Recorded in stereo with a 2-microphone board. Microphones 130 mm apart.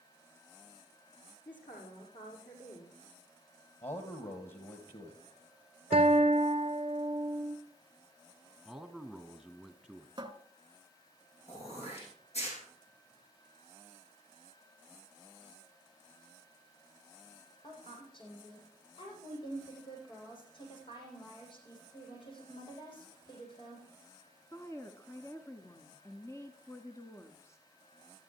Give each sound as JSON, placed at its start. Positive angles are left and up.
{"t": 1.4, "sound": "a woman speaking", "side_deg": 80, "distance_m": 8.0}
{"t": 3.8, "sound": "a man speaking", "side_deg": 50, "distance_m": 3.0}
{"t": 5.9, "sound": "a guitar", "side_deg": -45, "distance_m": 1.7}
{"t": 8.7, "sound": "a man speaking", "side_deg": 0, "distance_m": 1.2}
{"t": 10.2, "sound": "a cupboard door", "side_deg": -35, "distance_m": 1.1}
{"t": 11.5, "sound": "throat clearing", "side_deg": 55, "distance_m": 5.5}
{"t": 17.6, "sound": "a woman speaking", "side_deg": 40, "distance_m": 7.5}
{"t": 24.5, "sound": "a woman speaking", "side_deg": 25, "distance_m": 1.1}